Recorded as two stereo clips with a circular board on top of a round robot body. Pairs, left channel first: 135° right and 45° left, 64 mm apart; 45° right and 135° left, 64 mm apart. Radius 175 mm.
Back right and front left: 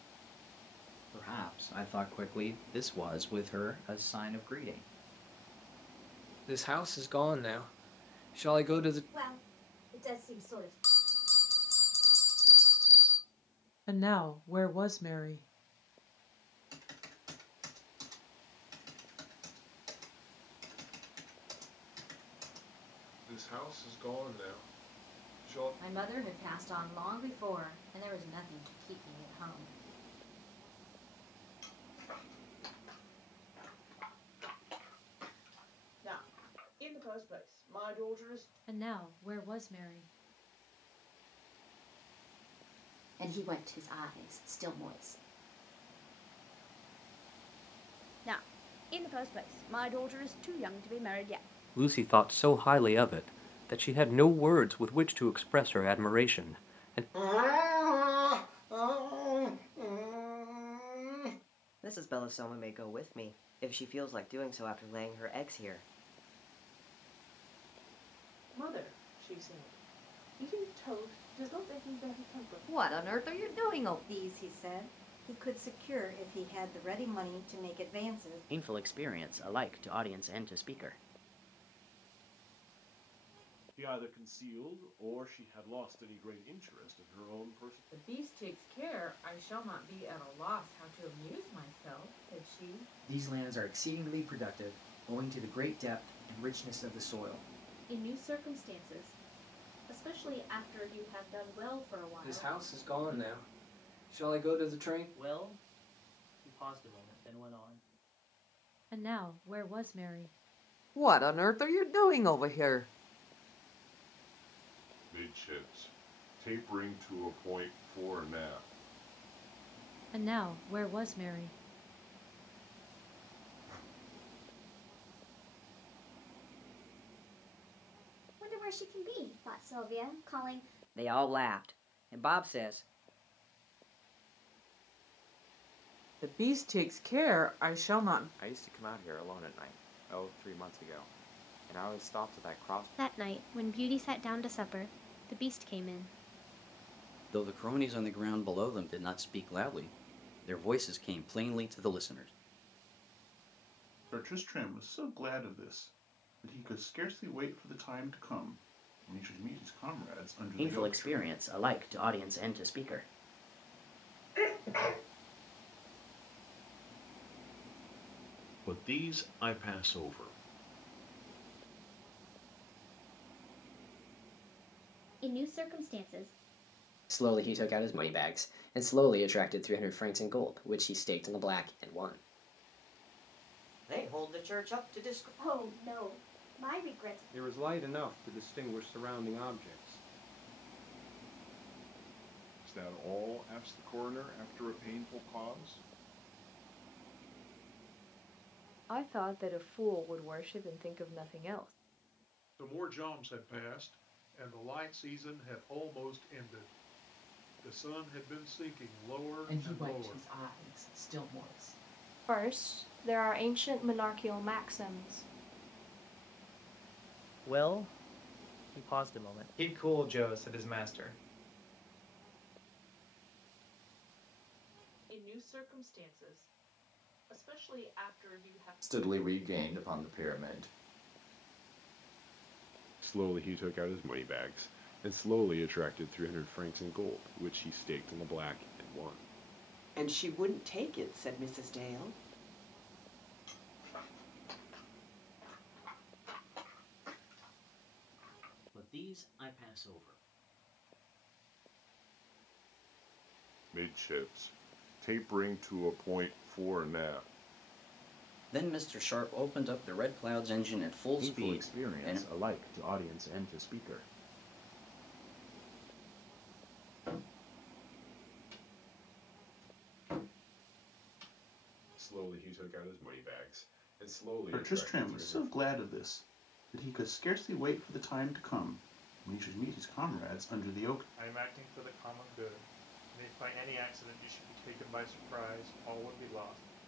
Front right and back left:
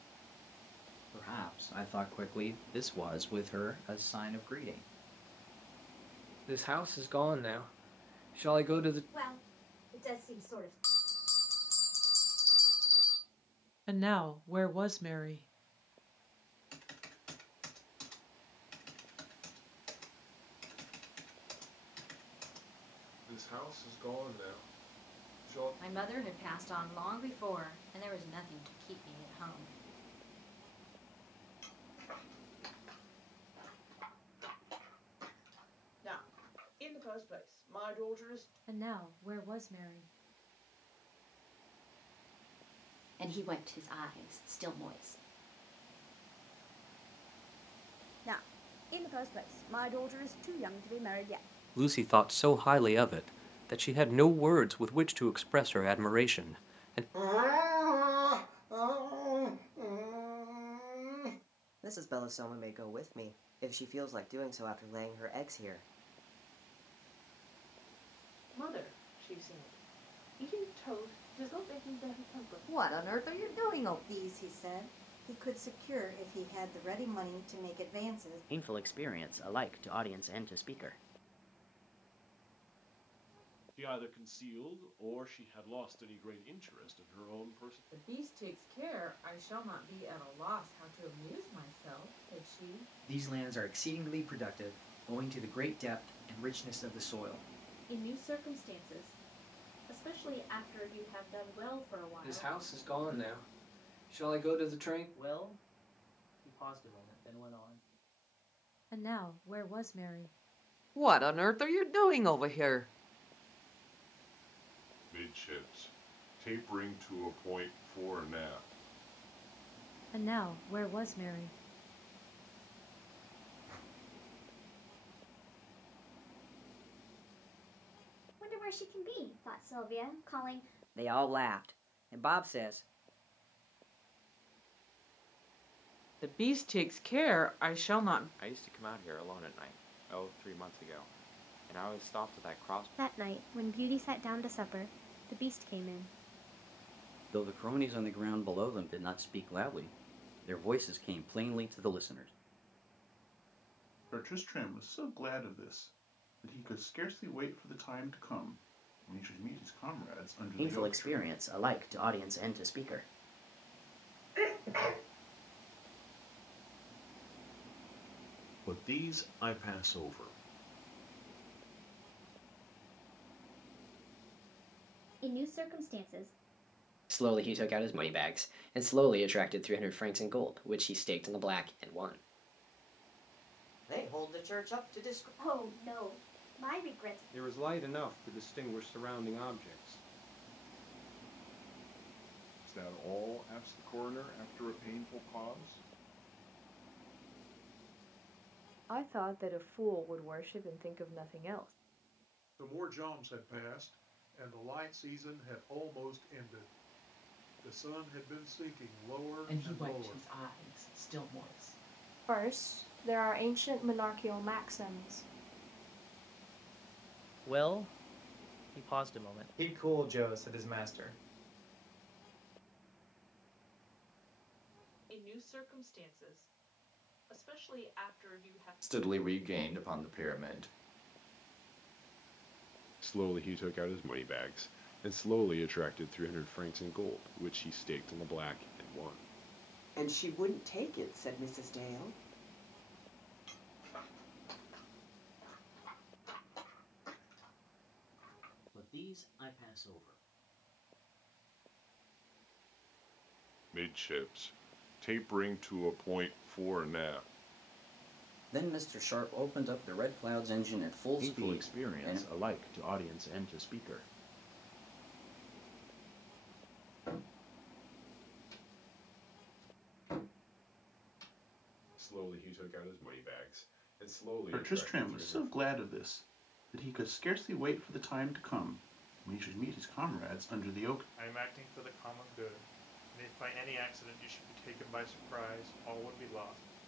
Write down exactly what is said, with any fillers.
Perhaps, I thought quickly, this was, with her, a sign of greeting. This house is gone now. Shall I go to the... Well, it does seem sort of... And now, where was Mary? This house is gone now. Shall... My mother had passed on long before, and there was nothing to keep me at home. Now, in the first place, my daughter is... And now, where was Mary? And he wiped his eyes, still moist. Now, in the first place, my daughter is too young to be married yet. Lucy thought so highly of it that she had no words with which to express her admiration. And Missus Bellasoma may go with me, if she feels like doing so after laying her eggs here. Mother, she said, eating toast does not make me better tempered. What on earth are you doing, oh? These, he said, he could secure if he had the ready money to make advances. Painful experience alike to audience and to speaker. He either concealed, or she had lost any great interest in her own person. The beast takes care I shall not be at a loss how to amuse myself, said she. These lands are exceedingly productive, owing to the great depth and richness of the soil. In new circumstances, especially after you have done well for a while. This house is gone now. Shall I go to the train? Well, he paused a moment, then went on. And now, where was Mary? What on earth are you doing over here? Midships, tapering to a point for a nap. And now, where was Mary? Wonder where she can be, thought Sylvia, calling. They all laughed, and Bob says, the beast takes care I shall not. I used to come out here alone at night, oh, three months ago, and I always stopped at that cross. That night, when Beauty sat down to supper, the beast came in. Though the cronies on the ground below them did not speak loudly, their voices came plainly to the listeners. Sir Tristram was so glad of this that he could scarcely wait for the time to come when he should meet his comrades under the painful experience alike to audience and to speaker. But these I pass over. In new circumstances. Slowly he took out his money bags, and slowly attracted three hundred francs in gold, which he staked in the black and won. They hold the church up to disc... Oh, no. My regrets... There was light enough to distinguish surrounding objects. Is that all? Asked the coroner after a painful pause. I thought that a fool would worship and think of nothing else. The more joms had passed, and the light season had almost ended. The sun had been sinking lower and, and he wiped lower. His eyes, still moist. First, there are ancient monarchical maxims. Well, he paused a moment. Keep cool, Joe, said his master. In new circumstances, especially after you have steadily regained upon the pyramid. Slowly he took out his money bags, and slowly attracted three hundred francs in gold, which he staked in the black and won. And she wouldn't take it, said Missus Dale. But these I pass over. Midships, tapering to a point for a nap. Then Mister Sharp opened up the Red Cloud's engine at full Painful speed. Experience and... alike to audience and to speaker. Slowly he took out his money bags, and slowly... Sir Tristram was so glad of this that he could scarcely wait for the time to come when he should meet his comrades under the oak. I am acting for the common good, and if by any accident you should be taken by surprise, all would be lost.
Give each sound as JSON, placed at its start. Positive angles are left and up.
{"t": 1.1, "sound": "a man speaking", "azimuth_deg": -85, "distance_m": 1.3}
{"t": 6.5, "sound": "a man speaking", "azimuth_deg": 130, "distance_m": 1.0}
{"t": 9.1, "sound": "a woman speaking", "azimuth_deg": 5, "distance_m": 2.5}
{"t": 10.8, "sound": "a bell", "azimuth_deg": -90, "distance_m": 1.0}
{"t": 13.9, "sound": "a woman speaking", "azimuth_deg": -145, "distance_m": 0.9}
{"t": 16.7, "sound": "typing on a keyboard", "azimuth_deg": 30, "distance_m": 3.0}
{"t": 23.3, "sound": "a man speaking", "azimuth_deg": 130, "distance_m": 2.5}
{"t": 25.8, "sound": "a woman speaking", "azimuth_deg": 40, "distance_m": 2.0}
{"t": 31.6, "sound": "footsteps", "azimuth_deg": -95, "distance_m": 1.0}
{"t": 36.0, "sound": "a woman speaking", "azimuth_deg": 40, "distance_m": 3.0}
{"t": 38.7, "sound": "a woman speaking", "azimuth_deg": 140, "distance_m": 1.1}
{"t": 43.2, "sound": "a woman speaking", "azimuth_deg": 65, "distance_m": 1.9}
{"t": 48.2, "sound": "a woman speaking", "azimuth_deg": 115, "distance_m": 0.7}
{"t": 51.8, "sound": "a man speaking", "azimuth_deg": -140, "distance_m": 0.6}
{"t": 57.1, "sound": "crying", "azimuth_deg": 120, "distance_m": 2.0}
{"t": 61.8, "sound": "a man speaking", "azimuth_deg": 160, "distance_m": 1.0}
{"t": 68.5, "sound": "a woman speaking", "azimuth_deg": 20, "distance_m": 2.5}
{"t": 72.7, "sound": "a woman speaking", "azimuth_deg": -65, "distance_m": 1.0}
{"t": 74.1, "sound": "a woman speaking", "azimuth_deg": 105, "distance_m": 1.8}
{"t": 78.5, "sound": "a man speaking", "azimuth_deg": -5, "distance_m": 0.6}
{"t": 83.8, "sound": "a man speaking", "azimuth_deg": 35, "distance_m": 1.5}
{"t": 87.9, "sound": "a woman speaking", "azimuth_deg": 155, "distance_m": 1.8}
{"t": 93.1, "sound": "a man speaking", "azimuth_deg": 50, "distance_m": 1.7}
{"t": 97.9, "sound": "a woman speaking", "azimuth_deg": 0, "distance_m": 2.5}
{"t": 102.2, "sound": "a man speaking", "azimuth_deg": 50, "distance_m": 3.0}
{"t": 105.2, "sound": "a man speaking", "azimuth_deg": -25, "distance_m": 2.5}
{"t": 108.9, "sound": "a woman speaking", "azimuth_deg": -15, "distance_m": 0.9}
{"t": 111.0, "sound": "a woman speaking", "azimuth_deg": -125, "distance_m": 0.6}
{"t": 115.1, "sound": "a man speaking", "azimuth_deg": 35, "distance_m": 3.0}
{"t": 120.1, "sound": "a woman speaking", "azimuth_deg": -25, "distance_m": 0.9}
{"t": 123.7, "sound": "a whoosh", "azimuth_deg": 75, "distance_m": 1.6}
{"t": 128.4, "sound": "a woman speaking", "azimuth_deg": 10, "distance_m": 1.9}
{"t": 131.0, "sound": "a man speaking", "azimuth_deg": 95, "distance_m": 0.8}
{"t": 136.2, "sound": "a woman speaking", "azimuth_deg": 25, "distance_m": 0.9}
{"t": 138.4, "sound": "a man speaking", "azimuth_deg": -110, "distance_m": 0.8}
{"t": 143.0, "sound": "a woman speaking", "azimuth_deg": 145, "distance_m": 0.7}
{"t": 147.3, "sound": "a man speaking", "azimuth_deg": 140, "distance_m": 1.0}
{"t": 154.1, "sound": "a man speaking", "azimuth_deg": 0, "distance_m": 1.7}
{"t": 160.6, "sound": "a man speaking", "azimuth_deg": 100, "distance_m": 1.2}
{"t": 164.3, "sound": "a sneeze", "azimuth_deg": 170, "distance_m": 1.6}
{"t": 168.7, "sound": "a man speaking", "azimuth_deg": -70, "distance_m": 1.2}
{"t": 175.2, "sound": "a woman speaking", "azimuth_deg": 105, "distance_m": 0.9}
{"t": 177.1, "sound": "a man speaking", "azimuth_deg": -150, "distance_m": 1.1}
{"t": 183.9, "sound": "a man speaking", "azimuth_deg": -10, "distance_m": 2.5}
{"t": 185.4, "sound": "a woman speaking", "azimuth_deg": 45, "distance_m": 3.0}
{"t": 187.3, "sound": "a man speaking", "azimuth_deg": 20, "distance_m": 1.1}
{"t": 192.6, "sound": "a man speaking", "azimuth_deg": -25, "distance_m": 0.9}
{"t": 198.9, "sound": "a woman speaking", "azimuth_deg": 105, "distance_m": 0.9}
{"t": 202.6, "sound": "a man speaking", "azimuth_deg": 155, "distance_m": 1.7}
{"t": 209.5, "sound": "a woman speaking", "azimuth_deg": 25, "distance_m": 2.5}
{"t": 212.3, "sound": "a woman speaking", "azimuth_deg": 110, "distance_m": 1.5}
{"t": 217.5, "sound": "a man speaking", "azimuth_deg": -120, "distance_m": 0.5}
{"t": 219.6, "sound": "a man speaking", "azimuth_deg": 150, "distance_m": 1.7}
{"t": 225.1, "sound": "a woman speaking", "azimuth_deg": 35, "distance_m": 3.0}
{"t": 228.8, "sound": "a man speaking", "azimuth_deg": 55, "distance_m": 1.4}
{"t": 233.0, "sound": "a man speaking", "azimuth_deg": 10, "distance_m": 0.6}
{"t": 240.0, "sound": "a woman speaking", "azimuth_deg": -30, "distance_m": 1.8}
{"t": 243.5, "sound": "footsteps", "azimuth_deg": -145, "distance_m": 0.8}
{"t": 248.7, "sound": "a man speaking", "azimuth_deg": -35, "distance_m": 2.0}
{"t": 253.7, "sound": "a man speaking", "azimuth_deg": 50, "distance_m": 0.8}
{"t": 258.5, "sound": "a man speaking", "azimuth_deg": 125, "distance_m": 1.4}
{"t": 261.2, "sound": "a man speaking", "azimuth_deg": 60, "distance_m": 0.7}
{"t": 267.1, "sound": "a cupboard door", "azimuth_deg": -10, "distance_m": 1.9}
{"t": 272.0, "sound": "a man speaking", "azimuth_deg": 5, "distance_m": 2.5}
{"t": 274.5, "sound": "a man speaking", "azimuth_deg": -160, "distance_m": 1.8}
{"t": 281.2, "sound": "a man speaking", "azimuth_deg": 40, "distance_m": 1.9}